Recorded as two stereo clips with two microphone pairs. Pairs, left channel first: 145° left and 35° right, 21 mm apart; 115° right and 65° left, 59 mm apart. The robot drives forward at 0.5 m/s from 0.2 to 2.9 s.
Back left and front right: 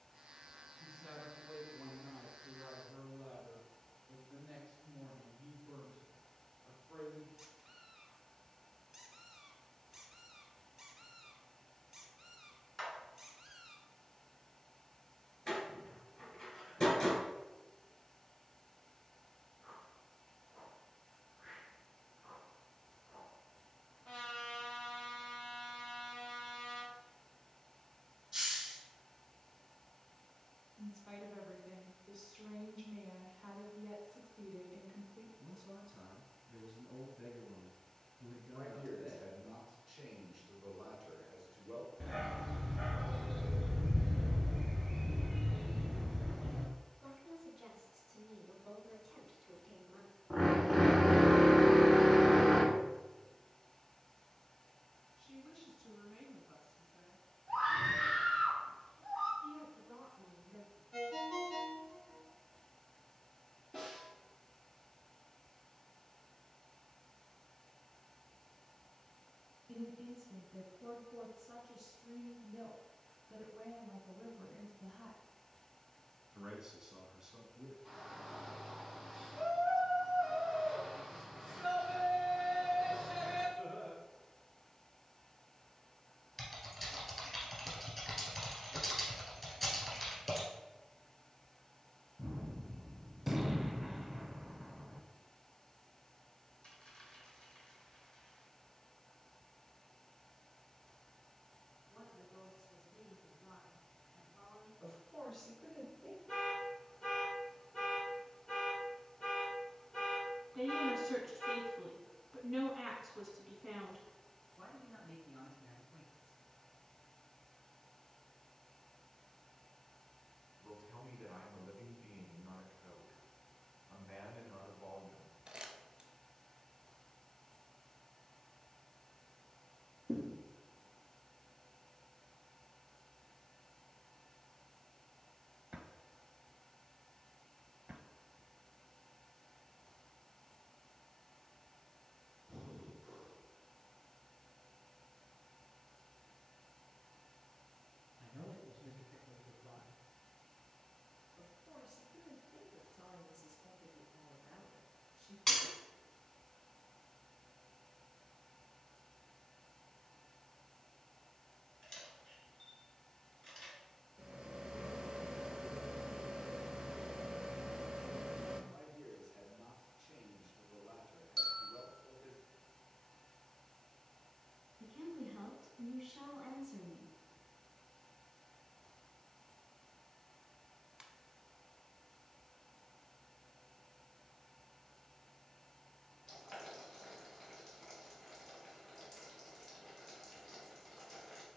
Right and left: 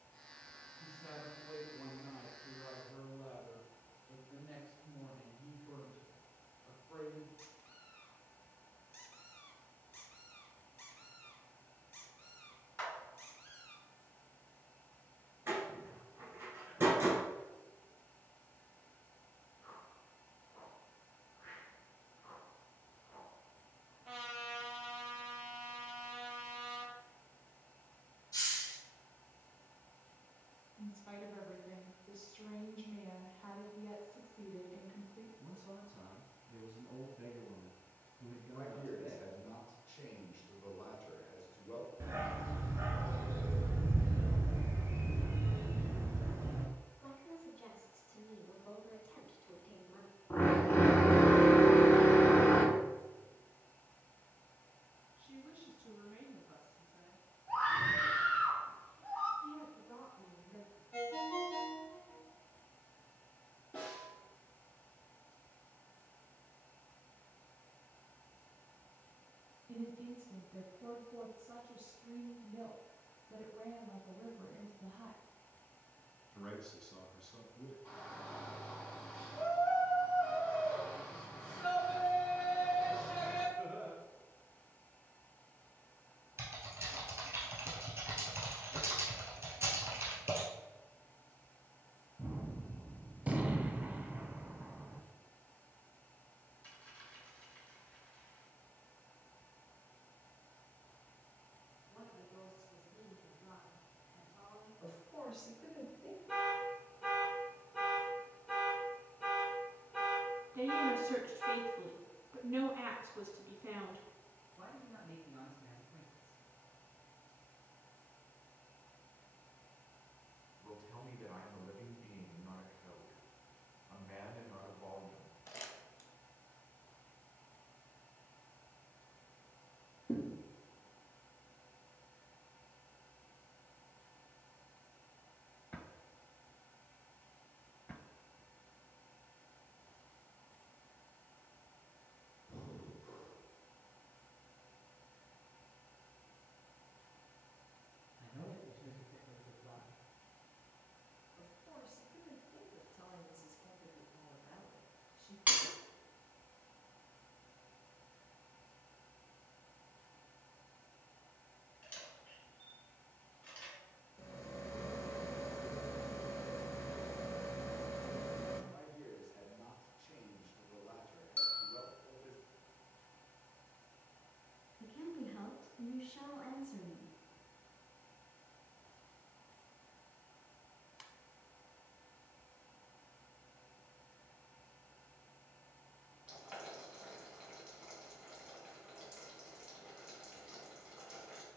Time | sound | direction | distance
0.8 | a woman speaking | straight behind | 1.1 m
7.4 | a squeak | 105° right | 0.7 m
12.8 | a clap | 140° right | 1.3 m
15.5 | a door slam | 105° left | 2 m
19.6 | a whoosh | 140° right | 1.3 m
24.1 | a trumpet | 150° left | 1.4 m
28.3 | a hiss | 115° right | 0.9 m
30.8 | a woman speaking | 160° right | 1.3 m
35.4 | a man speaking | 90° left | 1.3 m
38.5 | a man speaking | 135° right | 1.5 m
42.0 | a dog barking | 80° left | 0.9 m
47.0 | a woman speaking | 140° right | 1.3 m
50.3 | a drill | 150° right | 0.7 m
55.2 | a woman speaking | 105° left | 1.7 m
57.5 | a scream | 175° right | 1.9 m
59.4 | a woman speaking | 90° right | 1.6 m
60.9 | a ringtone | 160° right | 0.8 m
63.7 | a snare drum | 170° right | 2 m
69.7 | a woman speaking | 65° left | 1.3 m
76.3 | a man speaking | 45° right | 1.0 m
77.8 | a shout | 150° right | 1.8 m
83.6 | laughter | 125° left | 1.5 m
86.4 | typing on a keyboard | 70° left | 1.5 m
92.2 | a gunshot | 40° left | 0.6 m
96.6 | a dropped coin | straight behind | 1.2 m
101.9 | a woman speaking | 165° left | 1.5 m
104.8 | a woman speaking | 175° right | 1.2 m
106.3 | an alarm | 160° left | 1.9 m
110.5 | a woman speaking | 75° left | 1.4 m
114.6 | a man speaking | 110° left | 1.9 m
120.6 | a man speaking | 140° left | 1.2 m
125.5 | crumpling | 80° right | 0.6 m
130.1 | a thud | 160° right | 1.3 m
135.7 | a drawer | 50° right | 0.5 m
142.5 | breathing | 130° right | 0.8 m
148.2 | a man speaking | 105° left | 1.8 m
151.4 | a woman speaking | 165° right | 1.5 m
155.5 | breaking glass | 90° left | 0.8 m
161.8 | a camera shutter | 170° right | 1.5 m
164.2 | a rattle | 85° right | 0.5 m
168.7 | a man speaking | 175° left | 1.1 m
171.4 | a bell | 145° right | 0.9 m
174.8 | a woman speaking | 110° right | 1.0 m
181.0 | a ringtone | 15° right | 0.6 m
186.3 | boiling | 125° left | 1.8 m